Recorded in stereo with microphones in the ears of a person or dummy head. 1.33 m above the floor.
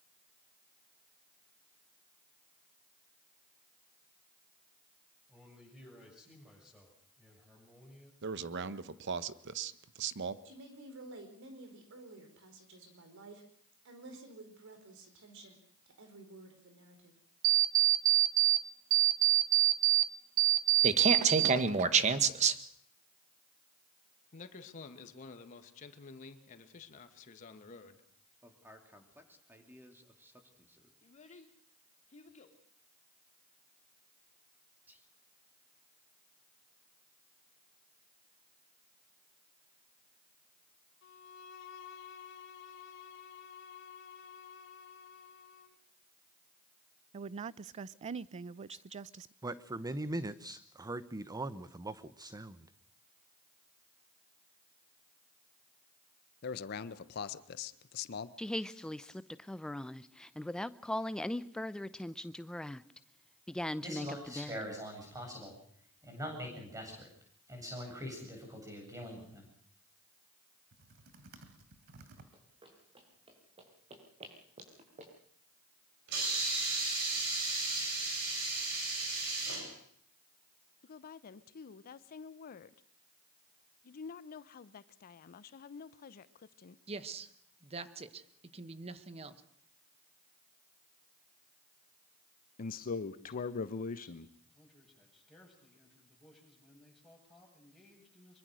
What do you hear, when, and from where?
5.3 s a man speaking: centre (ahead or behind), 6.5 m
8.2 s a man speaking: 65° right (ahead or behind), 1.4 m
10.4 s a woman speaking: 70° right (ahead or behind), 5 m
17.4 s an alarm clock: 50° right (ahead or behind), 0.9 m
20.8 s a man speaking: 40° right (ahead or behind), 1.9 m
24.3 s a man speaking: 45° left (ahead or behind), 2 m
28.4 s a man speaking: 10° right (ahead or behind), 3.5 m
31.0 s a child speaking: 35° left (ahead or behind), 3 m
34.9 s whispering: 10° right (ahead or behind), 2.5 m
41.0 s a violin: 70° left (ahead or behind), 3 m
47.1 s a woman speaking: 35° right (ahead or behind), 0.5 m
49.4 s a man speaking: 15° right (ahead or behind), 1.0 m
56.4 s a man speaking: 55° left (ahead or behind), 1.4 m
58.4 s a woman speaking: 5° left (ahead or behind), 0.8 m
63.8 s a man speaking: 15° right (ahead or behind), 8 m
70.7 s typing on a keyboard: 50° right (ahead or behind), 2.5 m
72.3 s running footsteps: 30° right (ahead or behind), 5.5 m; by 75.1 s 40° right (ahead or behind), 6.5 m
76.1 s a hiss: 75° right (ahead or behind), 8.5 m
80.8 s a woman speaking: 50° left (ahead or behind), 1.0 m
86.9 s a woman speaking: 35° right (ahead or behind), 1.8 m
92.6 s a man speaking: 45° left (ahead or behind), 1.2 m
94.5 s a man speaking: 5° left (ahead or behind), 8.5 m